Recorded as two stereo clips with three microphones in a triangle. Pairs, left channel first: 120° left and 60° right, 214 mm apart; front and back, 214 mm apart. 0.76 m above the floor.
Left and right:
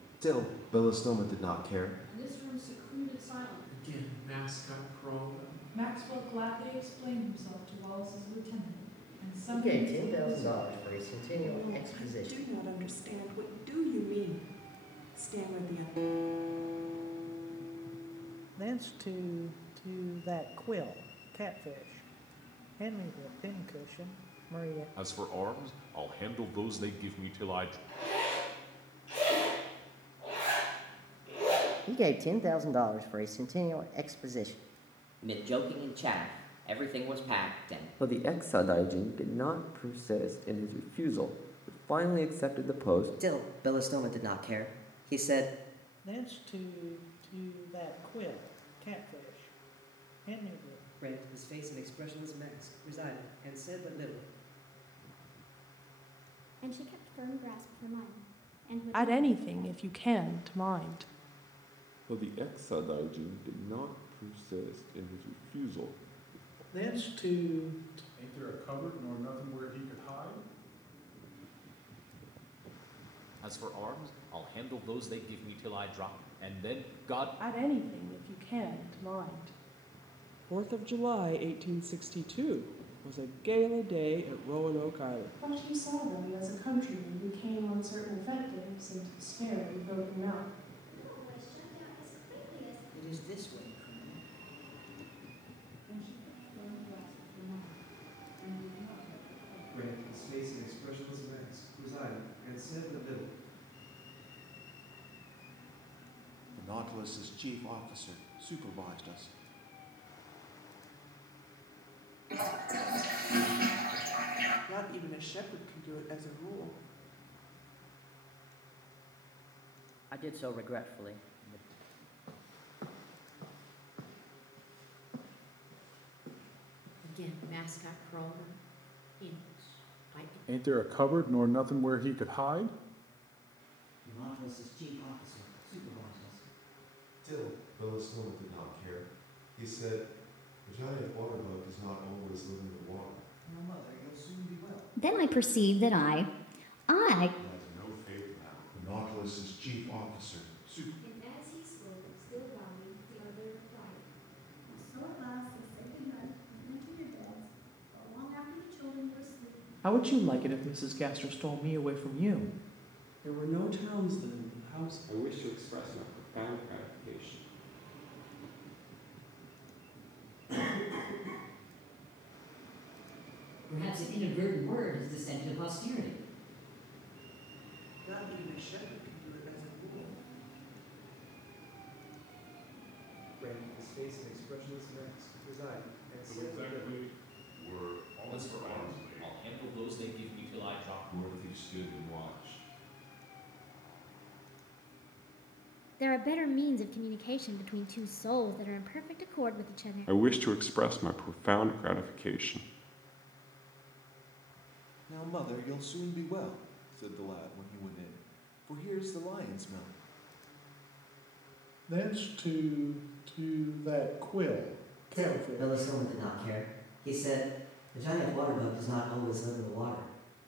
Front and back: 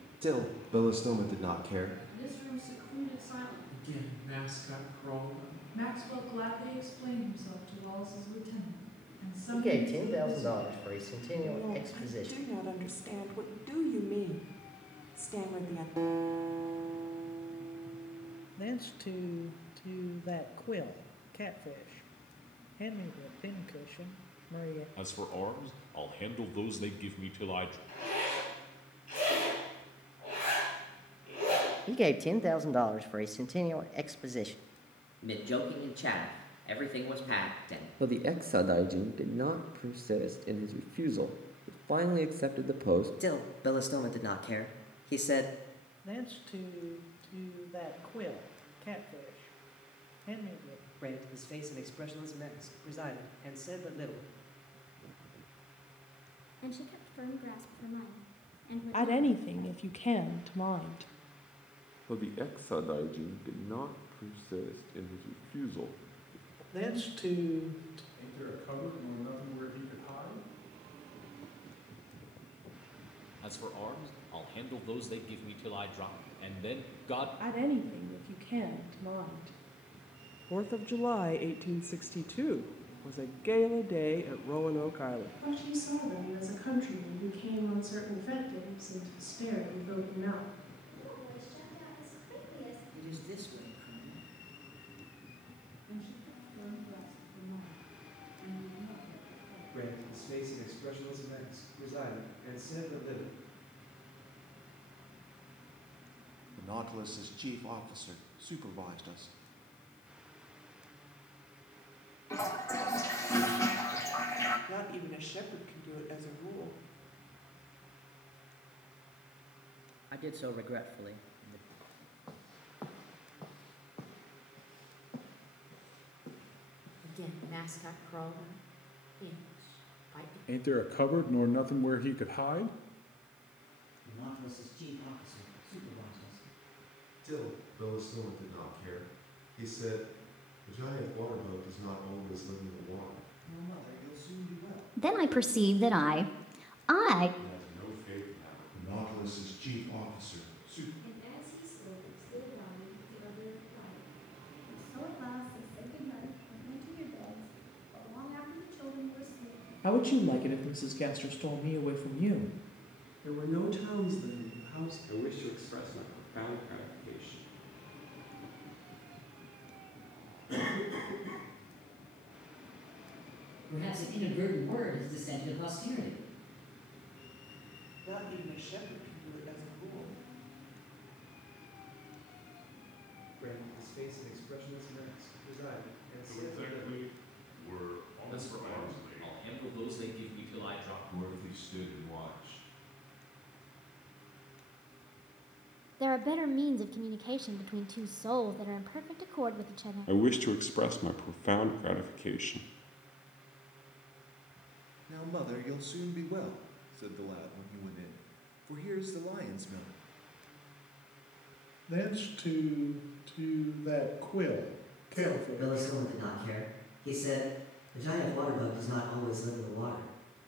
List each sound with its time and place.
0.2 s a man speaking: 160° left, 1.0 m
2.1 s a woman speaking: 15° left, 5 m
3.7 s a woman speaking: 30° left, 7.5 m
5.7 s a woman speaking: straight ahead, 5 m
9.5 s a man speaking: 90° left, 2 m
11.4 s a woman speaking: 80° right, 2 m
16.0 s a guitar: 105° right, 1.1 m
18.6 s a man speaking: 15° left, 0.6 m
25.0 s a man speaking: straight ahead, 1.0 m
27.9 s a zipper: 50° left, 5.5 m
31.9 s a man speaking: 95° right, 0.6 m
35.2 s a man speaking: straight ahead, 1.4 m
38.0 s a man speaking: 165° right, 0.8 m
43.2 s a man speaking: 20° right, 1.0 m
46.0 s a man speaking: 80° left, 1.2 m
51.0 s a man speaking: 85° right, 1.7 m
56.6 s a woman speaking: 10° right, 1.2 m
58.9 s a woman speaking: 30° left, 0.5 m
62.1 s a man speaking: 75° right, 0.9 m
66.7 s a man speaking: 90° left, 2 m
68.2 s a man speaking: 30° left, 4.5 m
73.4 s a man speaking: 10° right, 1.0 m
77.4 s a woman speaking: 135° right, 0.9 m
80.5 s a woman speaking: 70° right, 0.5 m
85.4 s a woman speaking: 10° left, 4 m
90.9 s a woman speaking: 35° right, 3.5 m
92.9 s a man speaking: 155° left, 2.0 m
95.9 s a woman speaking: 10° left, 7 m
99.7 s a man speaking: 15° left, 7.5 m
106.6 s a man speaking: 120° right, 1.3 m
112.3 s a toilet flushing: 70° right, 1.1 m
114.7 s a woman speaking: 50° left, 1.9 m
120.1 s a man speaking: 160° right, 0.7 m
121.7 s footsteps: 100° right, 2 m; by 128.0 s 20° right, 4 m
127.0 s a woman speaking: 75° left, 1.9 m
130.5 s a man speaking: 5° left, 0.6 m
134.1 s a man speaking: 45° left, 7 m
137.2 s a man speaking: 5° right, 5.5 m
143.4 s a man speaking: 45° left, 6 m
145.0 s a woman speaking: 95° left, 0.6 m
147.4 s a man speaking: 50° left, 5.5 m
148.7 s a man speaking: 35° left, 7.5 m
151.0 s a woman speaking: 35° left, 6 m
154.7 s a woman speaking: 85° right, 3.5 m
159.8 s a woman speaking: 25° left, 1.1 m
163.2 s a woman speaking: 10° right, 4 m
165.1 s a man speaking: 10° right, 1.7 m
170.5 s a cough: 20° left, 7.5 m
173.7 s a man speaking: 40° left, 5.5 m
178.1 s a woman speaking: 55° right, 3.5 m
183.4 s a man speaking: 15° left, 2 m
186.3 s a man speaking: 10° left, 4 m
188.3 s a man speaking: straight ahead, 4.5 m
191.1 s a man speaking: 55° left, 4.5 m
196.0 s a woman speaking: 120° left, 0.5 m
200.1 s a man speaking: 40° left, 0.6 m
205.1 s a man speaking: 175° left, 1.3 m
211.9 s a man speaking: straight ahead, 1.6 m
215.1 s a man speaking: 15° left, 7.5 m